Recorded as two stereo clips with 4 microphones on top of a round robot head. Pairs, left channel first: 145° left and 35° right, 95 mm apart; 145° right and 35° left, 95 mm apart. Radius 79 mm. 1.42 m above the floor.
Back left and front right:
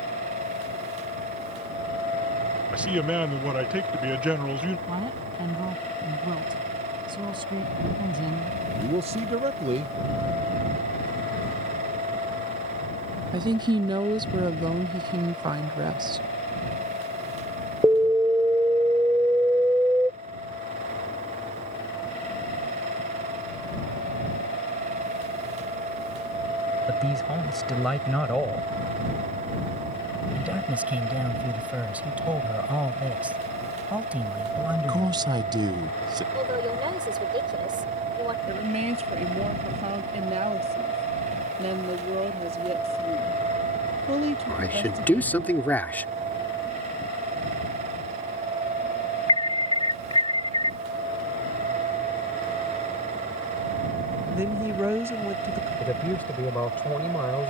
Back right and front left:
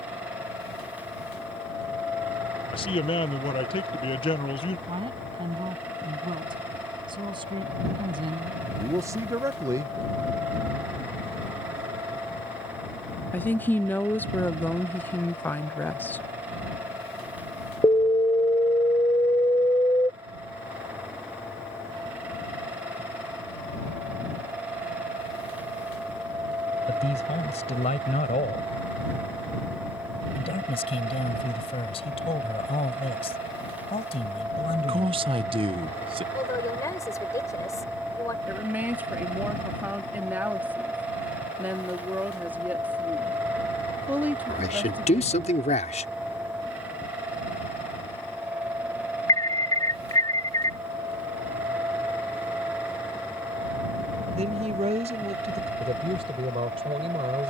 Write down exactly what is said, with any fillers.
I see a man in what I take to be a general's uniform. Quiet, Kenville, and Wilt. Searle Street, Lincoln's Inn. You will see directly. I think he knows where alone he can find rest. But these haunts delight not all. When darkness came down through the firs, he told her all this, haltingly blundering. Of course I do. S Although your nose is ridiculous, you want... It remains for a more profound analysis than the world has yet seen. Fully to I should do something rash. Then he rose and went to the... It appears to be about twenty miles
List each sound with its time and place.
2.7 s a man speaking: 115° right
4.9 s a woman speaking: straight ahead
8.8 s a man speaking: 20° right
13.3 s a woman speaking: 70° right
17.8 s an alarm: 100° right
26.9 s a man speaking: 130° right
30.4 s a man speaking: 115° right
34.9 s a man speaking: 10° left
36.3 s a man speaking: 80° right
38.5 s a woman speaking: 35° right
44.5 s a man speaking: 145° right
49.3 s an alarm: 170° left
54.3 s a woman speaking: 30° left
55.8 s a man speaking: 65° left